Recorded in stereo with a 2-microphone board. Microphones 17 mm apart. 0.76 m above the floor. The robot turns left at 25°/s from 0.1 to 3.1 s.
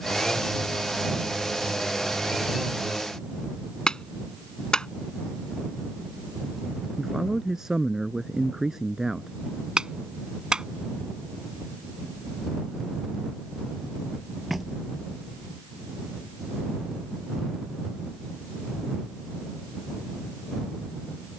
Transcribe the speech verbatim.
He followed his summoner with increasing doubt.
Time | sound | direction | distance
3.9 | a clap | 55° left (ahead or behind) | ?
7.0 | a man speaking | 35° right (ahead or behind) | ?
9.8 | a clap | 65° right (ahead or behind) | ?
14.5 | knocking | 15° right (ahead or behind) | ?